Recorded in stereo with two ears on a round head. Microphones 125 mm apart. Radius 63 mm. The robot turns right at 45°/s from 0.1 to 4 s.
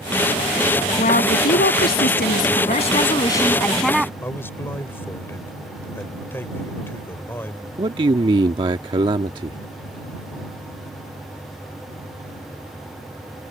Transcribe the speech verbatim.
Well, if you don't persist in this perverse resolution, I cannot... I was blindfolded and taken to the mine. What do you mean by a calamity?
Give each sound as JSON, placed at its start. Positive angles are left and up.
{"t": 1.0, "sound": "a woman speaking", "azimuth_deg": 45}
{"t": 4.2, "sound": "a man speaking", "side_deg": 15}
{"t": 7.8, "sound": "a man speaking", "side_deg": -35}